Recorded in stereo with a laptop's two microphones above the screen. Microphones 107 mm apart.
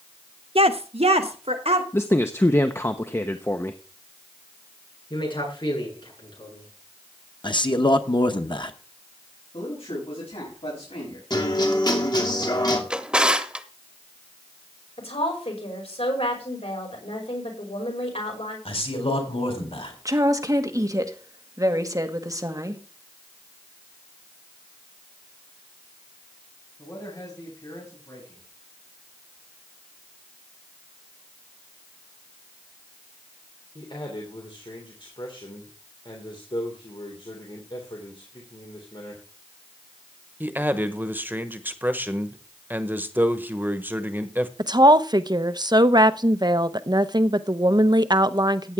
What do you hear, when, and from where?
0.6 s a woman speaking: 70° right (ahead or behind), 0.9 m; by 1.8 s 80° right, 2.5 m
1.9 s a man speaking: 25° left (ahead or behind), 0.9 m
5.1 s a man speaking: 55° left (ahead or behind), 9.5 m
7.4 s a man speaking: 50° left (ahead or behind), 0.8 m
9.5 s a man speaking: 75° left (ahead or behind), 7 m
11.3 s a guitar: 45° left (ahead or behind), 2.5 m
12.9 s a drawer: 10° right (ahead or behind), 0.8 m
15.0 s a woman speaking: 80° left, 5.5 m
18.6 s a man speaking: 75° left (ahead or behind), 3.5 m
20.1 s a woman speaking: 35° right (ahead or behind), 1.8 m
26.8 s a man speaking: 35° left (ahead or behind), 7.5 m
33.8 s a man speaking: 55° left (ahead or behind), 3 m
40.4 s a man speaking: 20° right (ahead or behind), 1.0 m
44.6 s a woman speaking: 45° right (ahead or behind), 0.8 m